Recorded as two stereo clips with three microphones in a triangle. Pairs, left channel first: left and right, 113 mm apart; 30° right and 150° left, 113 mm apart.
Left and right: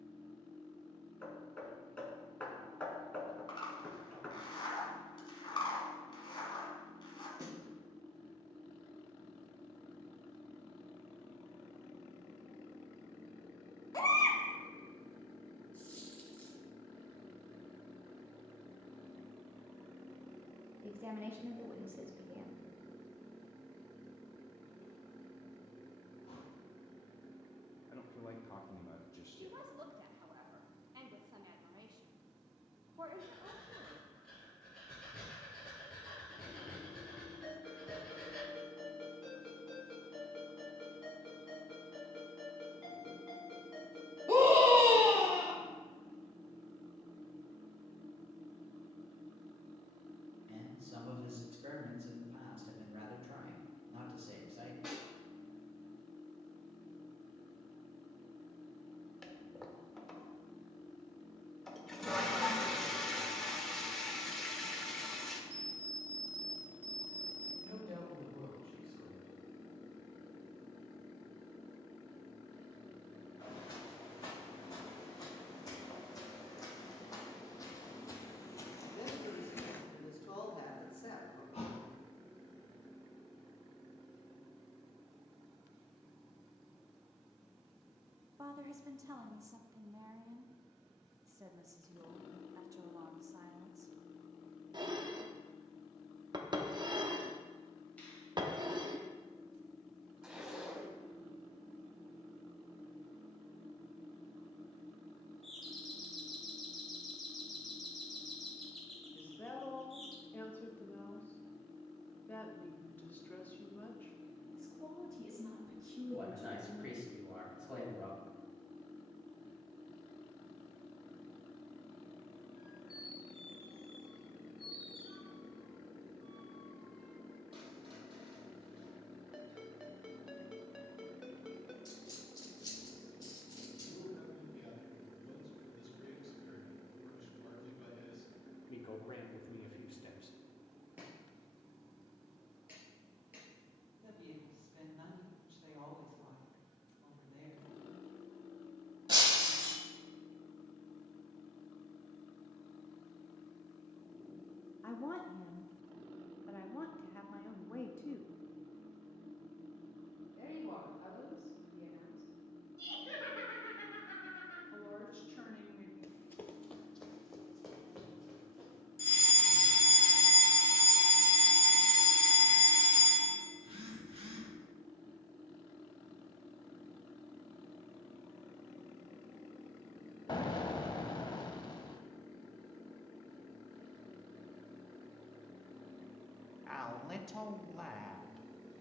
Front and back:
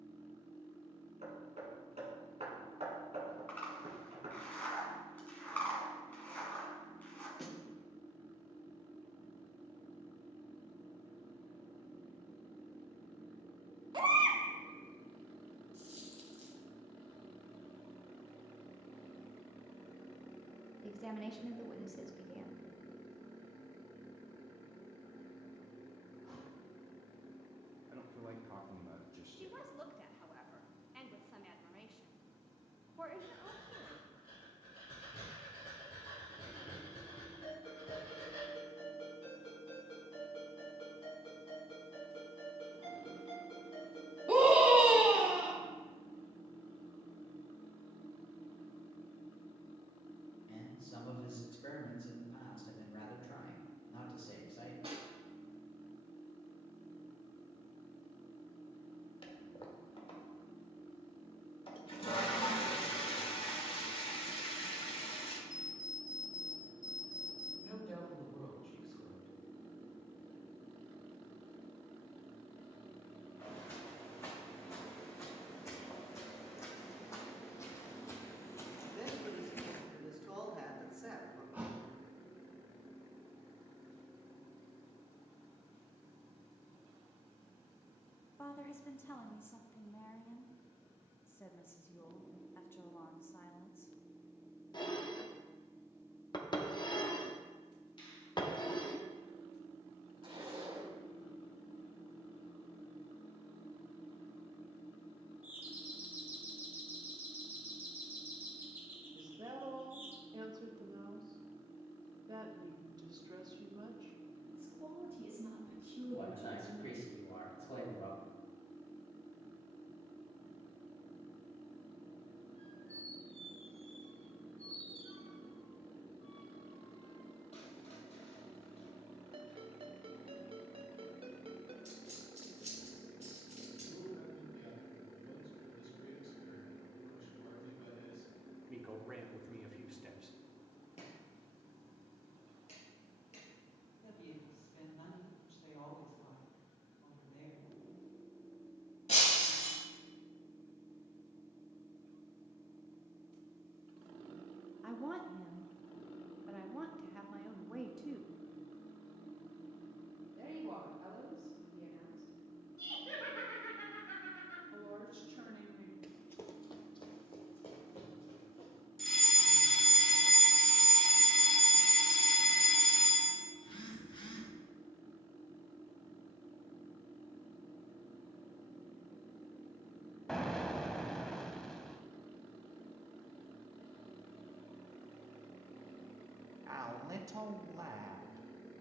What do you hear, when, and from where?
1.2 s hammering: 170° left, 1.8 m
3.5 s a zipper: 45° left, 1.8 m
7.4 s a snare drum: 120° right, 1.4 m
13.9 s a baby crying: 130° left, 0.9 m
15.7 s a dropped coin: 165° left, 1.7 m
20.8 s a woman speaking: 120° right, 0.9 m
26.2 s a thud: 60° left, 3 m
27.9 s a man speaking: 120° left, 0.6 m
29.4 s a woman speaking: 125° right, 0.9 m
33.2 s breathing: 10° left, 3.5 m
37.4 s a ringtone: 5° left, 4 m
44.3 s a scream: 140° right, 1.3 m
50.5 s a man speaking: 65° right, 2.0 m
54.8 s a snare drum: 175° right, 2.5 m
59.2 s a toilet flushing: 5° left, 1.0 m
65.5 s an alarm clock: 105° left, 2 m
67.6 s a woman speaking: 115° right, 2 m
73.4 s footsteps: 35° left, 3.5 m; by 79.8 s 30° left, 0.7 m
78.8 s a man speaking: 65° left, 1.6 m
81.5 s a thud: 75° left, 1.8 m
88.4 s a woman speaking: 75° right, 0.7 m
94.7 s dishes clattering: 60° right, 0.7 m
98.0 s a finger snap: 15° left, 2.5 m
100.2 s a zipper: 175° right, 3.5 m
105.4 s a doorbell: straight behind, 1.5 m
109.2 s a woman speaking: 150° left, 0.9 m
114.4 s a woman speaking: 150° right, 2.5 m
116.1 s a man speaking: 10° right, 4 m
122.5 s a squeak: 50° right, 2 m
129.3 s a ringtone: 170° right, 0.6 m
131.8 s a dropped coin: 145° left, 2.5 m
133.7 s a man speaking: straight ahead, 4 m
138.7 s a man speaking: 70° left, 1.2 m
141.0 s chopping: 15° right, 3 m
144.0 s a woman speaking: 50° right, 3 m
149.1 s breaking glass: 40° right, 1.2 m
154.8 s a woman speaking: 65° left, 0.6 m
160.3 s a woman speaking: 105° left, 3.5 m
162.8 s laughter: 30° left, 1.9 m
164.7 s a woman speaking: 160° left, 1.6 m
166.0 s running footsteps: 85° left, 0.6 m; by 168.8 s straight ahead, 3.5 m
169.0 s a fire alarm: 55° left, 2.5 m
173.5 s a phone buzzing: 70° right, 0.9 m
180.3 s an explosion: 55° left, 0.6 m
186.7 s a man speaking: straight behind, 0.7 m